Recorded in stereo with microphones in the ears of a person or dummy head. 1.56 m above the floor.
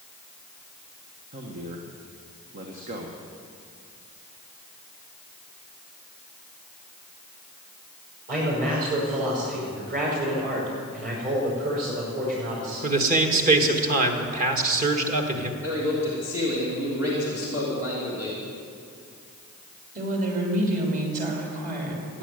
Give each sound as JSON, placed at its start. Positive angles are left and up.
{"t": 1.3, "sound": "a man speaking", "side_deg": -35, "distance_m": 1.4}
{"t": 8.3, "sound": "a man speaking", "side_deg": -55, "distance_m": 5.5}
{"t": 12.8, "sound": "a man speaking", "side_deg": -50, "distance_m": 1.9}
{"t": 15.6, "sound": "a man speaking", "side_deg": -15, "distance_m": 3.0}
{"t": 19.9, "sound": "a woman speaking", "side_deg": -45, "distance_m": 3.5}